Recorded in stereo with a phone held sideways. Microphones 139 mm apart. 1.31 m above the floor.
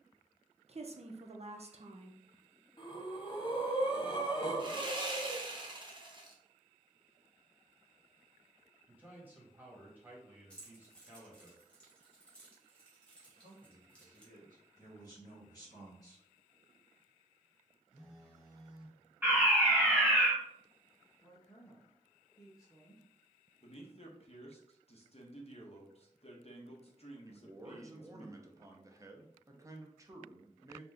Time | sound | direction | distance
0.7 | a woman speaking | 50° right (ahead or behind) | 0.6 m
2.8 | breathing | 30° left (ahead or behind) | 1.0 m
4.6 | sawing | 35° right (ahead or behind) | 0.7 m
8.9 | a man speaking | 15° right (ahead or behind) | 1.6 m
10.5 | keys jangling | 5° left (ahead or behind) | 1.4 m
13.3 | a man speaking | 80° right | 1.6 m
14.8 | a man speaking | 25° left (ahead or behind) | 2 m
17.9 | a phone buzzing | 5° right (ahead or behind) | 1.9 m
19.2 | a fire alarm | 10° right (ahead or behind) | 2 m
21.2 | a woman speaking | 25° left (ahead or behind) | 0.8 m
23.6 | a man speaking | 45° left (ahead or behind) | 1.0 m
27.2 | a man speaking | 20° right (ahead or behind) | 0.8 m